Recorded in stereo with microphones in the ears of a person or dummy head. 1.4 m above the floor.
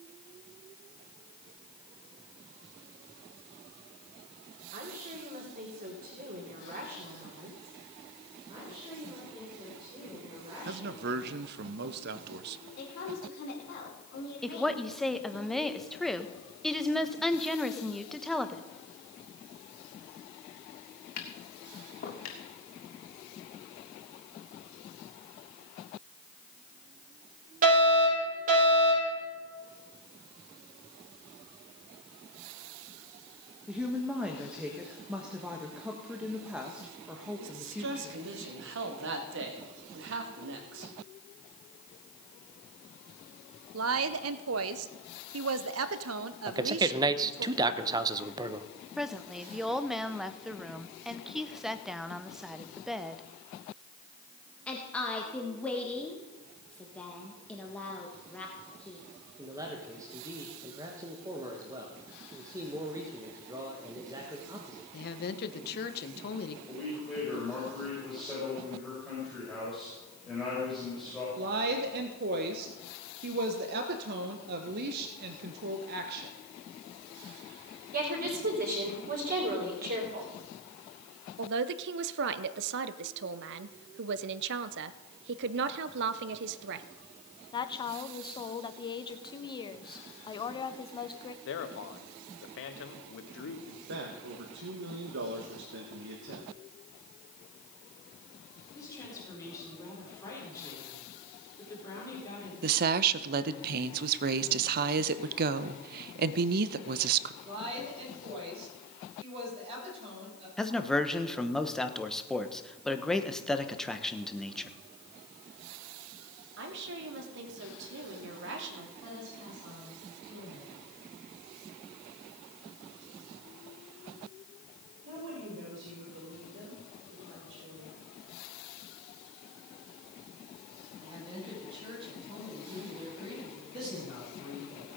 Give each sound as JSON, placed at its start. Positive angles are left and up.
{"t": 4.7, "sound": "a woman speaking", "side_deg": -45, "distance_m": 3.0}
{"t": 8.5, "sound": "a woman speaking", "side_deg": -20, "distance_m": 6.5}
{"t": 10.7, "sound": "a man speaking", "side_deg": -55, "distance_m": 0.7}
{"t": 12.8, "sound": "a woman speaking", "side_deg": 55, "distance_m": 4.5}
{"t": 14.4, "sound": "a woman speaking", "side_deg": 0, "distance_m": 1.0}
{"t": 21.2, "sound": "tapping", "side_deg": 50, "distance_m": 1.7}
{"t": 27.6, "sound": "a fire alarm", "side_deg": -45, "distance_m": 6.5}
{"t": 33.7, "sound": "a woman speaking", "side_deg": -5, "distance_m": 1.3}
{"t": 37.4, "sound": "a man speaking", "side_deg": -70, "distance_m": 1.9}
{"t": 43.7, "sound": "a woman speaking", "side_deg": -75, "distance_m": 0.8}
{"t": 46.5, "sound": "a man speaking", "side_deg": -20, "distance_m": 0.9}
{"t": 49.0, "sound": "a woman speaking", "side_deg": -5, "distance_m": 0.7}
{"t": 54.7, "sound": "a woman speaking", "side_deg": 10, "distance_m": 1.4}
{"t": 59.4, "sound": "a man speaking", "side_deg": -15, "distance_m": 1.5}
{"t": 64.9, "sound": "a woman speaking", "side_deg": 55, "distance_m": 1.3}
{"t": 66.7, "sound": "a man speaking", "side_deg": 5, "distance_m": 6.0}
{"t": 71.4, "sound": "a woman speaking", "side_deg": -50, "distance_m": 1.1}
{"t": 77.9, "sound": "a woman speaking", "side_deg": -50, "distance_m": 3.5}
{"t": 81.4, "sound": "a man speaking", "side_deg": -60, "distance_m": 0.6}
{"t": 87.5, "sound": "a woman speaking", "side_deg": 25, "distance_m": 1.0}
{"t": 91.5, "sound": "a man speaking", "side_deg": 65, "distance_m": 1.5}
{"t": 93.7, "sound": "a man speaking", "side_deg": -65, "distance_m": 1.4}
{"t": 98.8, "sound": "a woman speaking", "side_deg": 20, "distance_m": 4.0}
{"t": 102.6, "sound": "a woman speaking", "side_deg": -50, "distance_m": 0.7}
{"t": 107.4, "sound": "a woman speaking", "side_deg": -30, "distance_m": 8.5}
{"t": 110.6, "sound": "a man speaking", "side_deg": 5, "distance_m": 1.0}
{"t": 116.6, "sound": "a woman speaking", "side_deg": -65, "distance_m": 2.5}
{"t": 119.0, "sound": "a woman speaking", "side_deg": -35, "distance_m": 7.5}
{"t": 125.0, "sound": "a woman speaking", "side_deg": -60, "distance_m": 5.5}
{"t": 131.0, "sound": "a woman speaking", "side_deg": -25, "distance_m": 6.5}
{"t": 133.7, "sound": "a man speaking", "side_deg": -25, "distance_m": 8.0}